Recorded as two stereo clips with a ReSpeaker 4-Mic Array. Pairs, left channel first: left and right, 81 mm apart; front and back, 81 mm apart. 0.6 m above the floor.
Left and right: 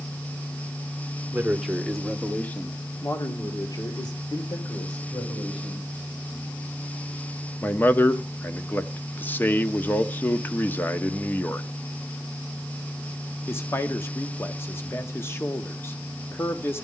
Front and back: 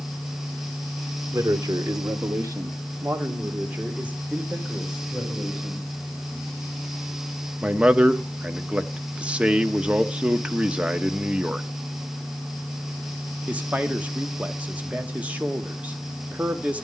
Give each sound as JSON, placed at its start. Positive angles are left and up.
{"t": 1.3, "sound": "a man speaking", "azimuth_deg": -160, "distance_m": 1.8}
{"t": 7.6, "sound": "a man speaking", "azimuth_deg": 120, "distance_m": 0.8}
{"t": 13.5, "sound": "a man speaking", "azimuth_deg": 120, "distance_m": 0.8}